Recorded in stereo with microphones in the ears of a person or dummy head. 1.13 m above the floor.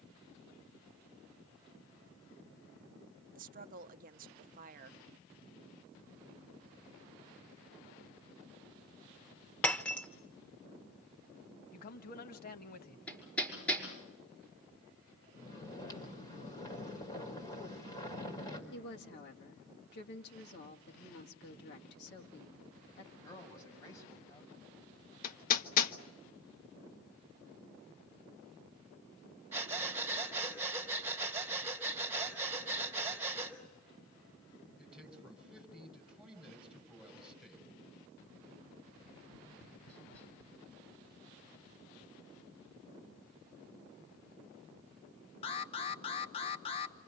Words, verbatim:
The struggle against the fire. You come to an understanding with him. He was, however, driven to resolve that he must go direct to Sophie. That girl wasn't graceful enough. It takes from fifteen to twenty minutes to broil a steak.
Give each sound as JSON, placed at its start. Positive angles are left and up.
{"t": 3.4, "sound": "a woman speaking", "side_deg": -45, "distance_m": 0.7}
{"t": 9.6, "sound": "breaking glass", "side_deg": 10, "distance_m": 0.9}
{"t": 11.7, "sound": "a man speaking", "side_deg": 45, "distance_m": 1.0}
{"t": 13.1, "sound": "hammering", "side_deg": 5, "distance_m": 5.5}
{"t": 15.3, "sound": "snoring", "side_deg": 20, "distance_m": 5.0}
{"t": 18.7, "sound": "a woman speaking", "side_deg": 60, "distance_m": 1.9}
{"t": 23.1, "sound": "a man speaking", "side_deg": 20, "distance_m": 6.5}
{"t": 25.2, "sound": "hammering", "side_deg": 50, "distance_m": 1.4}
{"t": 29.5, "sound": "breathing", "side_deg": -15, "distance_m": 3.5}
{"t": 34.8, "sound": "a man speaking", "side_deg": -5, "distance_m": 8.0}
{"t": 39.0, "sound": "tapping", "side_deg": 10, "distance_m": 6.5}
{"t": 45.4, "sound": "an alarm", "side_deg": 30, "distance_m": 1.6}